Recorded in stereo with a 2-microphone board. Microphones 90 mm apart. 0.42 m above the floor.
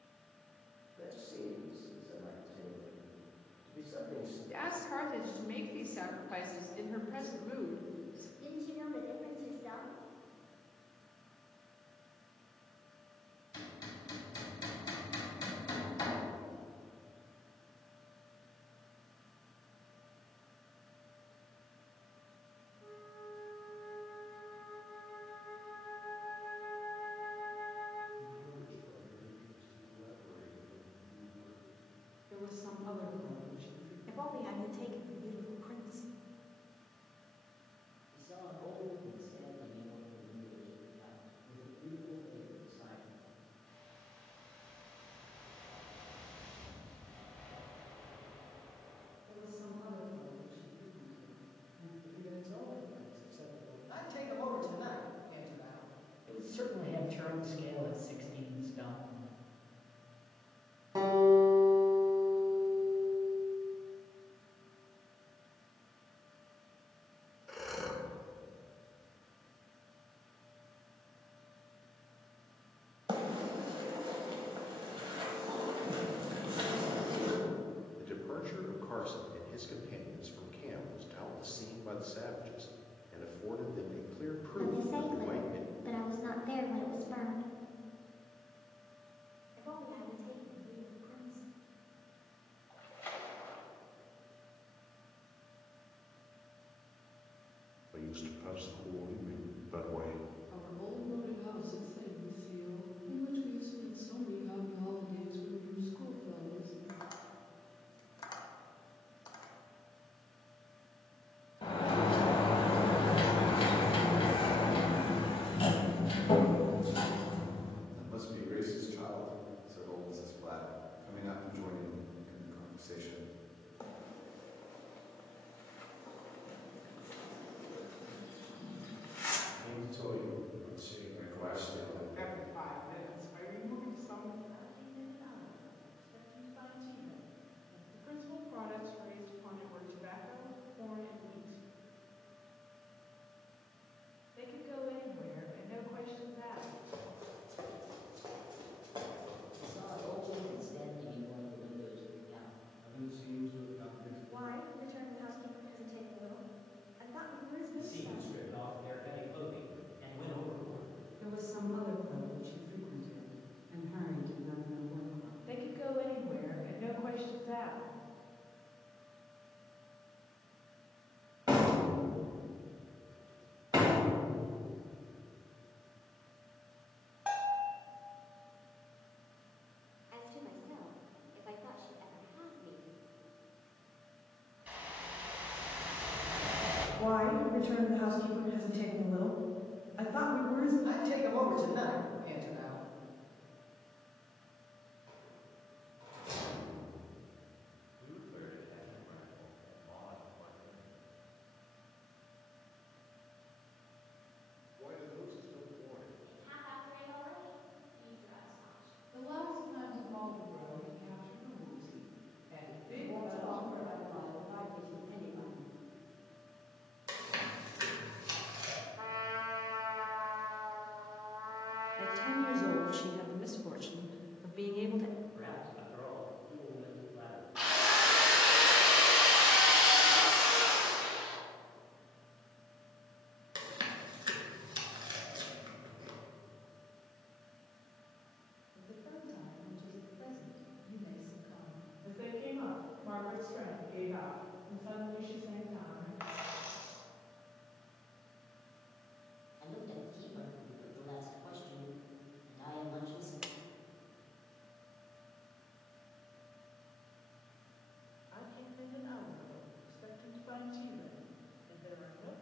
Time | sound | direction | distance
1.0 | a man speaking | 5° right (ahead or behind) | 1.1 m
4.5 | a woman speaking | 15° left (ahead or behind) | 0.7 m
8.4 | a woman speaking | 5° right (ahead or behind) | 2 m
13.5 | hammering | 45° left (ahead or behind) | 2 m
22.8 | a flute | 15° left (ahead or behind) | 0.6 m
28.2 | a man speaking | 70° right (ahead or behind) | 2.5 m
32.3 | a woman speaking | 10° right (ahead or behind) | 1.4 m
34.1 | a woman speaking | centre (ahead or behind) | 0.9 m
38.1 | a man speaking | 15° left (ahead or behind) | 1.8 m
43.7 | a whoosh | 10° left (ahead or behind) | 1.5 m
49.3 | a woman speaking | 60° right (ahead or behind) | 1.6 m
52.0 | a man speaking | 40° right (ahead or behind) | 1.6 m
53.9 | a man speaking | 50° left (ahead or behind) | 1.7 m
56.3 | a man speaking | 10° left (ahead or behind) | 1.4 m
61.0 | a guitar | 45° right (ahead or behind) | 1.1 m
67.5 | breathing | centre (ahead or behind) | 0.6 m
73.1 | a bird | 60° right (ahead or behind) | 1.1 m
78.0 | a man speaking | 10° left (ahead or behind) | 0.9 m
84.6 | a woman speaking | 15° left (ahead or behind) | 0.9 m
89.6 | a woman speaking | 30° right (ahead or behind) | 1.4 m
92.7 | a splash | 20° left (ahead or behind) | 1.0 m
97.9 | a man speaking | 15° right (ahead or behind) | 0.8 m
100.5 | a woman speaking | 20° left (ahead or behind) | 1.1 m
106.9 | tapping | 45° left (ahead or behind) | 0.8 m
111.6 | a sliding door | 70° left (ahead or behind) | 0.6 m
117.9 | a man speaking | 30° right (ahead or behind) | 1.6 m
123.8 | a bird | 20° left (ahead or behind) | 1.2 m
129.5 | a man speaking | 50° right (ahead or behind) | 2.5 m
132.2 | a woman speaking | 15° left (ahead or behind) | 1.2 m
134.5 | a woman speaking | 40° right (ahead or behind) | 1.2 m
137.9 | a woman speaking | 20° right (ahead or behind) | 1.2 m
144.4 | a woman speaking | 15° left (ahead or behind) | 1.6 m
146.6 | running footsteps | 10° right (ahead or behind) | 1.3 m
149.6 | a man speaking | 5° right (ahead or behind) | 1.7 m
152.8 | a man speaking | 30° right (ahead or behind) | 1.9 m
154.3 | a woman speaking | 35° right (ahead or behind) | 1.0 m
157.8 | a man speaking | 25° left (ahead or behind) | 2 m
161.2 | a woman speaking | 35° right (ahead or behind) | 1.7 m
165.5 | a woman speaking | 15° left (ahead or behind) | 0.8 m
171.5 | a door slam | 45° right (ahead or behind) | 1.6 m
177.3 | a bell | 15° right (ahead or behind) | 1.2 m
180.1 | a woman speaking | 20° right (ahead or behind) | 0.9 m
184.7 | a whoosh | 15° right (ahead or behind) | 1.0 m
187.0 | a woman speaking | 20° left (ahead or behind) | 1.9 m
190.8 | a man speaking | 50° right (ahead or behind) | 1.6 m
195.1 | a rattle | 60° right (ahead or behind) | 2 m
198.0 | a man speaking | 55° left (ahead or behind) | 1.4 m
204.8 | a man speaking | 20° right (ahead or behind) | 1.1 m
206.2 | a woman speaking | 45° right (ahead or behind) | 2 m
209.1 | a woman speaking | 55° right (ahead or behind) | 1.8 m
213.0 | a woman speaking | 65° right (ahead or behind) | 2.5 m
217.1 | chewing | 45° right (ahead or behind) | 1.5 m
219.0 | a trumpet | 40° right (ahead or behind) | 0.6 m
222.0 | a woman speaking | centre (ahead or behind) | 0.8 m
225.2 | a man speaking | 20° left (ahead or behind) | 2.5 m
227.6 | a drill | 10° right (ahead or behind) | 1.5 m
233.6 | chewing | 55° right (ahead or behind) | 0.9 m
238.8 | a woman speaking | 50° left (ahead or behind) | 1.3 m
242.0 | a woman speaking | 35° right (ahead or behind) | 2.0 m
246.2 | a dropped coin | 20° right (ahead or behind) | 1.0 m
249.6 | a woman speaking | 30° left (ahead or behind) | 2 m
253.4 | a clap | 5° right (ahead or behind) | 0.5 m
258.3 | a woman speaking | 45° left (ahead or behind) | 1.2 m